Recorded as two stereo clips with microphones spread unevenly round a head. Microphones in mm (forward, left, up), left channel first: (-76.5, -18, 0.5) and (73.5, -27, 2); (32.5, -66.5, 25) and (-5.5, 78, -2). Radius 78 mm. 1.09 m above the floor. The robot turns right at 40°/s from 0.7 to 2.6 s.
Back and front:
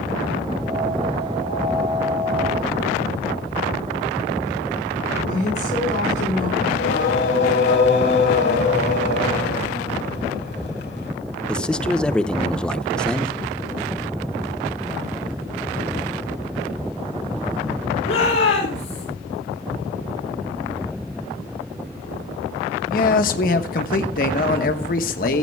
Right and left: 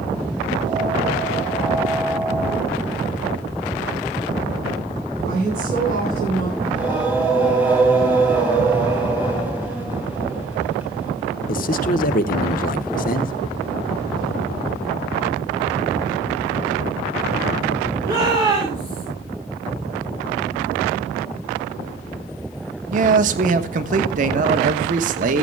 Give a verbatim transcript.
had so often known. His sister is everything in his life, Sandy. Yes, we have complete data on every slave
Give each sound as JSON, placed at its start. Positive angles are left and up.
{"t": 5.2, "sound": "a woman speaking", "azimuth_deg": 125, "distance_m": 8.5}
{"t": 6.6, "sound": "singing", "azimuth_deg": -175, "distance_m": 4.5}
{"t": 11.5, "sound": "a man speaking", "azimuth_deg": -100, "distance_m": 0.9}
{"t": 18.0, "sound": "a shout", "azimuth_deg": 175, "distance_m": 4.0}
{"t": 22.9, "sound": "a man speaking", "azimuth_deg": 140, "distance_m": 1.2}